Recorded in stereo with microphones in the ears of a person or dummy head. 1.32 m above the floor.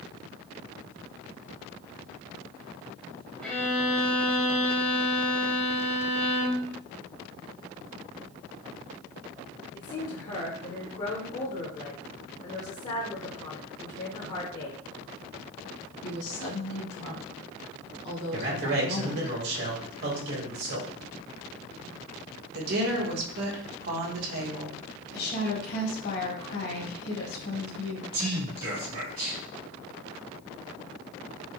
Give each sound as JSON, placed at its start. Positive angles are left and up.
{"t": 3.4, "sound": "a violin", "side_deg": 0, "distance_m": 1.0}
{"t": 9.7, "sound": "a woman speaking", "side_deg": 35, "distance_m": 1.0}
{"t": 16.0, "sound": "a woman speaking", "side_deg": 65, "distance_m": 1.8}
{"t": 18.3, "sound": "a man speaking", "side_deg": -60, "distance_m": 1.8}
{"t": 22.5, "sound": "a woman speaking", "side_deg": -65, "distance_m": 1.4}
{"t": 25.1, "sound": "a woman speaking", "side_deg": 55, "distance_m": 1.3}
{"t": 28.1, "sound": "a man speaking", "side_deg": -65, "distance_m": 1.8}